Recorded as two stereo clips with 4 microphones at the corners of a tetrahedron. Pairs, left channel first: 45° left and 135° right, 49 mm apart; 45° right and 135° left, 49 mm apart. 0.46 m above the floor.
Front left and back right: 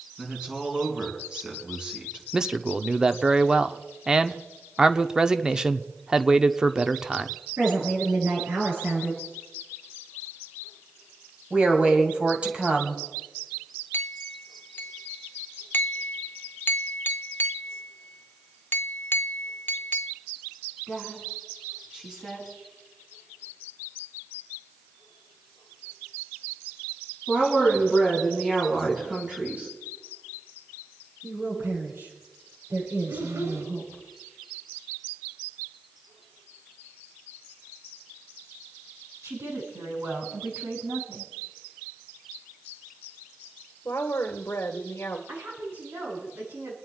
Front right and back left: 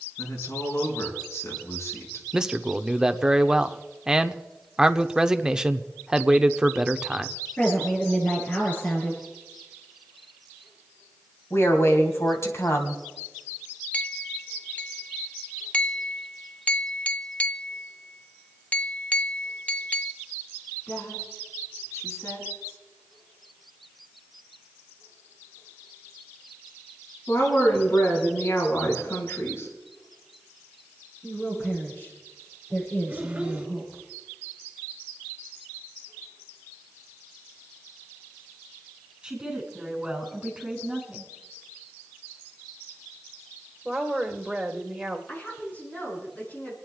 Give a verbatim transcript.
Then it's all over, said Lucy. Mister Gould knew that very well, and, armed with resignation, had waited for better time. Presently the midnight hour sounded. We are waiting for it to come. Dad, she said. Flour and bread in the Allied countries. You will perish. There is no hope. She did it very well and betrayed nothing. Flour and bread in the Allied. I happen to know that the king of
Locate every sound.
0.2 s a man speaking: 65° right, 4.5 m
2.3 s a man speaking: straight behind, 0.7 m
7.6 s a woman speaking: 95° right, 7.5 m
11.5 s a woman speaking: 70° right, 2.5 m
13.9 s a clink: 10° left, 0.7 m
20.9 s a woman speaking: 60° right, 5.5 m
27.3 s a woman speaking: 75° right, 4.5 m
31.2 s a woman speaking: 95° right, 9.5 m
33.1 s a child speaking: 160° right, 3 m
39.2 s a woman speaking: 150° right, 5 m
43.9 s a woman speaking: 60° left, 1.6 m
45.3 s a woman speaking: 100° right, 5.5 m